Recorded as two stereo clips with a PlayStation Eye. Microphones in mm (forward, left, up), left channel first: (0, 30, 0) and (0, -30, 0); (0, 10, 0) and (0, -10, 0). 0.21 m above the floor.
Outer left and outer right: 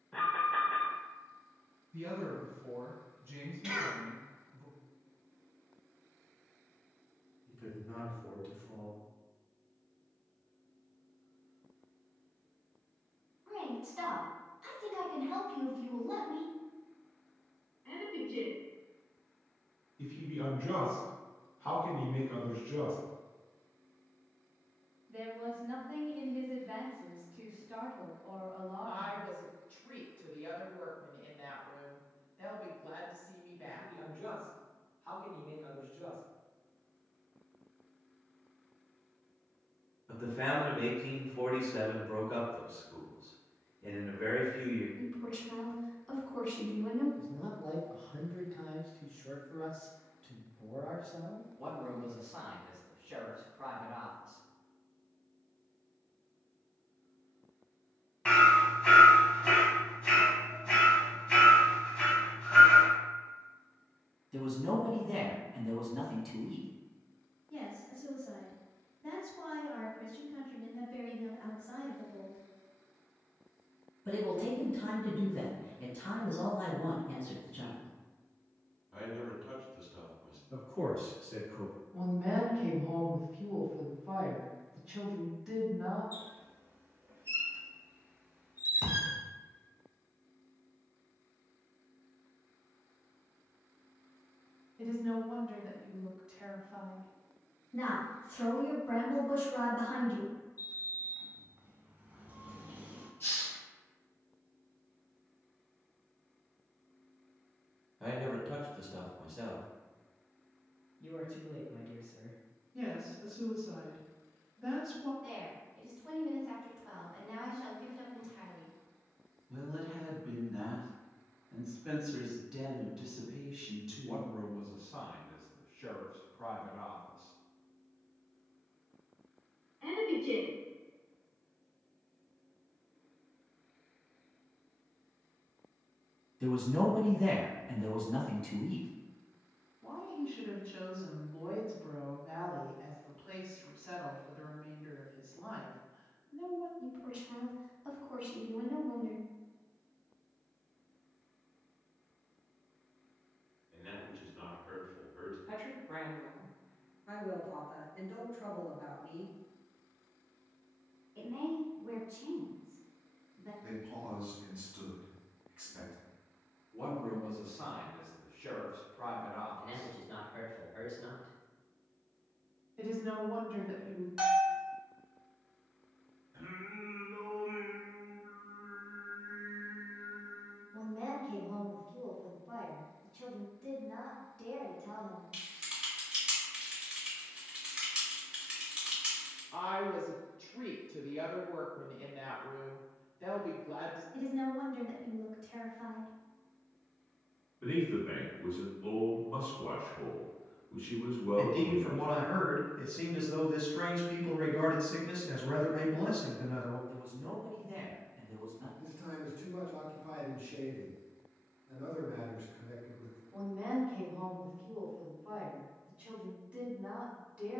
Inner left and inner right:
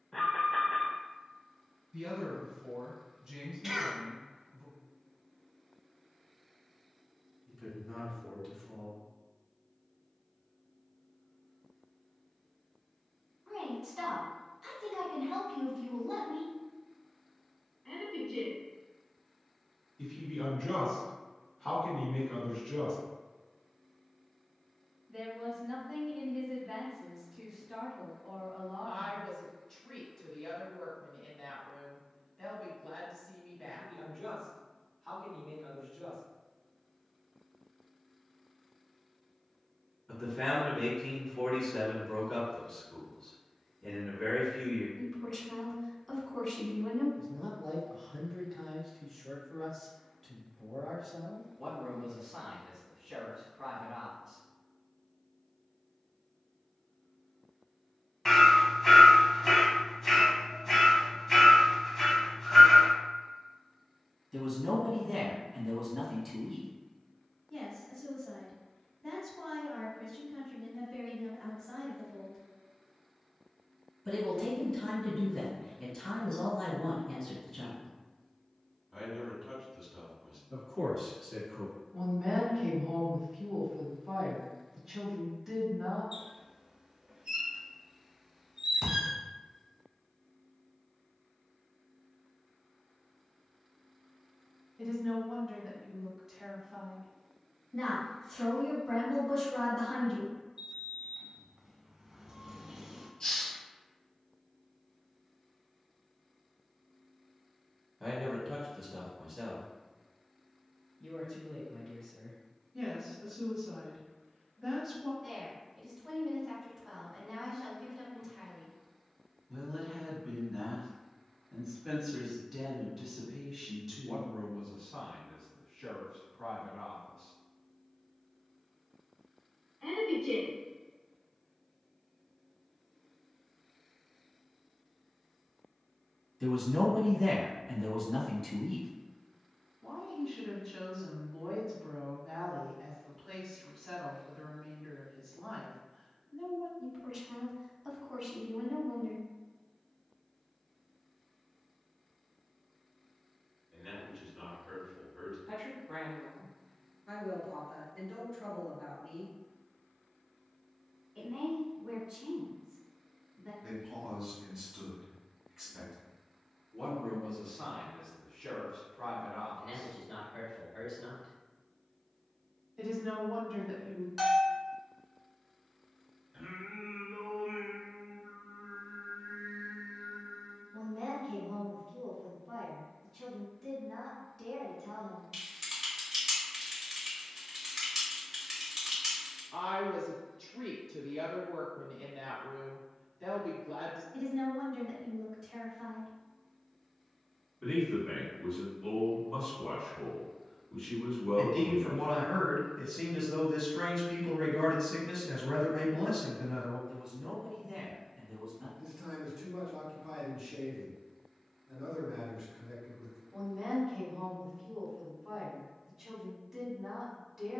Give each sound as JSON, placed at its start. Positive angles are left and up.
{"t": 0.1, "sound": "an alarm", "side_deg": 10, "distance_m": 0.8}
{"t": 1.9, "sound": "a man speaking", "side_deg": -50, "distance_m": 1.5}
{"t": 3.6, "sound": "a cough", "side_deg": -5, "distance_m": 2.0}
{"t": 7.5, "sound": "a man speaking", "side_deg": 20, "distance_m": 1.7}
{"t": 13.5, "sound": "a woman speaking", "side_deg": -5, "distance_m": 1.8}
{"t": 17.9, "sound": "a woman speaking", "side_deg": 20, "distance_m": 1.7}
{"t": 20.0, "sound": "a man speaking", "side_deg": 30, "distance_m": 1.4}
{"t": 25.1, "sound": "a woman speaking", "side_deg": -25, "distance_m": 1.1}
{"t": 28.9, "sound": "a woman speaking", "side_deg": 30, "distance_m": 1.1}
{"t": 33.6, "sound": "a man speaking", "side_deg": 25, "distance_m": 1.7}
{"t": 40.1, "sound": "a man speaking", "side_deg": 40, "distance_m": 1.7}
{"t": 45.0, "sound": "a woman speaking", "side_deg": 15, "distance_m": 1.5}
{"t": 47.2, "sound": "a man speaking", "side_deg": 15, "distance_m": 1.1}
{"t": 51.6, "sound": "a man speaking", "side_deg": -15, "distance_m": 1.5}
{"t": 58.2, "sound": "hammering", "side_deg": 20, "distance_m": 0.7}
{"t": 64.3, "sound": "a man speaking", "side_deg": 0, "distance_m": 1.3}
{"t": 67.5, "sound": "a woman speaking", "side_deg": 20, "distance_m": 1.3}
{"t": 74.0, "sound": "a woman speaking", "side_deg": 30, "distance_m": 1.8}
{"t": 78.9, "sound": "a man speaking", "side_deg": -5, "distance_m": 1.9}
{"t": 80.5, "sound": "a man speaking", "side_deg": 15, "distance_m": 1.4}
{"t": 81.9, "sound": "a woman speaking", "side_deg": -5, "distance_m": 1.2}
{"t": 86.1, "sound": "a squeak", "side_deg": -45, "distance_m": 0.7}
{"t": 88.8, "sound": "a thud", "side_deg": -30, "distance_m": 1.0}
{"t": 94.8, "sound": "a woman speaking", "side_deg": -15, "distance_m": 1.3}
{"t": 97.7, "sound": "a woman speaking", "side_deg": 35, "distance_m": 1.4}
{"t": 100.6, "sound": "a sliding door", "side_deg": -35, "distance_m": 0.5}
{"t": 103.2, "sound": "a hiss", "side_deg": 45, "distance_m": 1.2}
{"t": 108.0, "sound": "a man speaking", "side_deg": -5, "distance_m": 1.0}
{"t": 111.0, "sound": "a man speaking", "side_deg": 20, "distance_m": 1.0}
{"t": 112.7, "sound": "a woman speaking", "side_deg": -5, "distance_m": 1.5}
{"t": 115.2, "sound": "a woman speaking", "side_deg": -10, "distance_m": 1.9}
{"t": 119.5, "sound": "a woman speaking", "side_deg": -10, "distance_m": 1.2}
{"t": 124.0, "sound": "a man speaking", "side_deg": 25, "distance_m": 1.4}
{"t": 129.8, "sound": "a woman speaking", "side_deg": -5, "distance_m": 1.1}
{"t": 136.4, "sound": "a man speaking", "side_deg": 15, "distance_m": 1.3}
{"t": 139.8, "sound": "a woman speaking", "side_deg": 20, "distance_m": 1.9}
{"t": 146.8, "sound": "a woman speaking", "side_deg": -25, "distance_m": 1.1}
{"t": 153.7, "sound": "a man speaking", "side_deg": -5, "distance_m": 1.7}
{"t": 155.5, "sound": "a woman speaking", "side_deg": 10, "distance_m": 1.6}
{"t": 157.1, "sound": "a woman speaking", "side_deg": 35, "distance_m": 1.9}
{"t": 161.2, "sound": "a woman speaking", "side_deg": -40, "distance_m": 1.2}
{"t": 163.6, "sound": "a man speaking", "side_deg": -25, "distance_m": 1.6}
{"t": 166.7, "sound": "a man speaking", "side_deg": 45, "distance_m": 1.3}
{"t": 169.6, "sound": "a man speaking", "side_deg": 30, "distance_m": 1.8}
{"t": 172.8, "sound": "a woman speaking", "side_deg": -30, "distance_m": 1.3}
{"t": 174.2, "sound": "a bell", "side_deg": -10, "distance_m": 1.0}
{"t": 176.3, "sound": "singing", "side_deg": -70, "distance_m": 1.0}
{"t": 180.7, "sound": "a woman speaking", "side_deg": 15, "distance_m": 1.4}
{"t": 185.3, "sound": "typing on a keyboard", "side_deg": -15, "distance_m": 1.9}
{"t": 189.5, "sound": "a woman speaking", "side_deg": 20, "distance_m": 1.5}
{"t": 194.1, "sound": "a woman speaking", "side_deg": 0, "distance_m": 1.4}
{"t": 197.6, "sound": "a man speaking", "side_deg": 40, "distance_m": 2.0}
{"t": 201.4, "sound": "a man speaking", "side_deg": 20, "distance_m": 1.0}
{"t": 206.9, "sound": "a man speaking", "side_deg": -40, "distance_m": 1.7}
{"t": 208.8, "sound": "a man speaking", "side_deg": -30, "distance_m": 1.5}
{"t": 213.3, "sound": "a woman speaking", "side_deg": -25, "distance_m": 1.1}